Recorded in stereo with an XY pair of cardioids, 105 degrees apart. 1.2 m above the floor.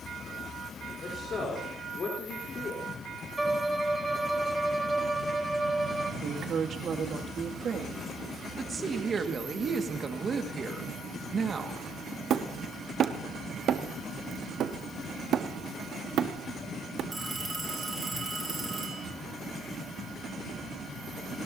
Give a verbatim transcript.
If so, what did he feel? He encouraged Mother not to be afraid. But see here, Billy, he isn't going to live here. Now.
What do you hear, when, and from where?
1.0 s a man speaking: 50° left, 3.5 m
3.4 s a violin: 5° right, 1.4 m
6.2 s a woman speaking: 50° right, 2.5 m
8.6 s a woman speaking: 35° right, 1.9 m
12.3 s hammering: 65° right, 1.2 m
17.1 s a phone ringing: 10° right, 3 m